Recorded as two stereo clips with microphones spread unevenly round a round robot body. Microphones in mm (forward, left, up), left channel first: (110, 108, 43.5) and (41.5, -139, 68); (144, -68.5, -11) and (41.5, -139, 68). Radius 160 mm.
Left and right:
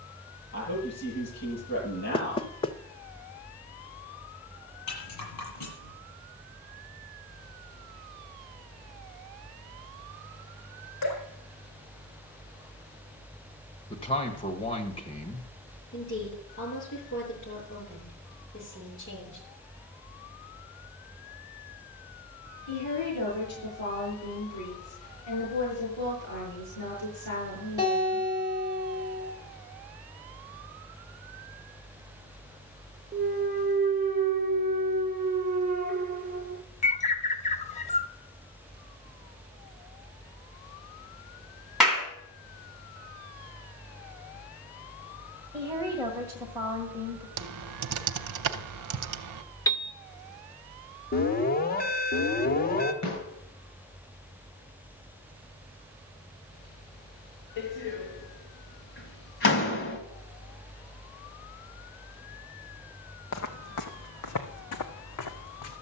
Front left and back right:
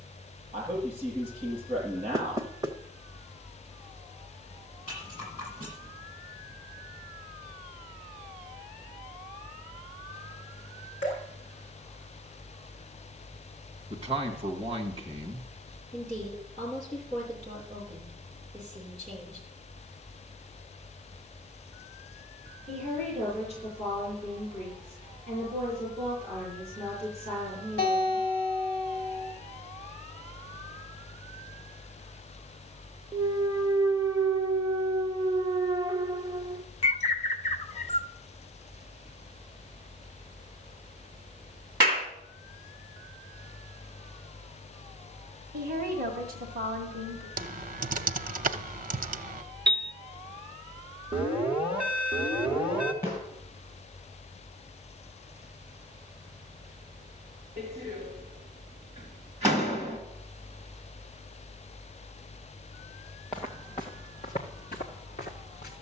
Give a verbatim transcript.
I hope you see whose king's threatened now. The time for wine came. Indeed, almost before the door opened, the scene changed. He hurried over to the fallen green Greeks, and the boys of both armies melted silently away. He hurried over to the fallen green Greeks.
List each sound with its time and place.
0.5 s a man speaking: 135° left, 8 m
2.1 s knocking: 115° left, 0.7 m
4.9 s a rattle: 95° left, 8.5 m
11.0 s dripping: 95° left, 4 m
13.9 s a man speaking: 130° left, 1.4 m
15.9 s a woman speaking: 135° left, 8.5 m
22.7 s a woman speaking: 115° left, 7 m
27.8 s a guitar: 175° left, 5 m
33.1 s a clunk: 55° right, 0.8 m
36.8 s a bird: 10° left, 0.9 m
41.8 s a clap: 165° left, 2.5 m
45.5 s a woman speaking: 170° left, 1.9 m
47.4 s typing on a keyboard: 115° right, 0.7 m
49.7 s a piano: 125° left, 0.8 m
51.1 s an alarm: 95° left, 1.9 m
53.0 s a snare drum: 100° left, 7 m
57.6 s a door slam: 125° left, 2.5 m
63.3 s footsteps: 130° left, 1.2 m; by 65.7 s 90° left, 2 m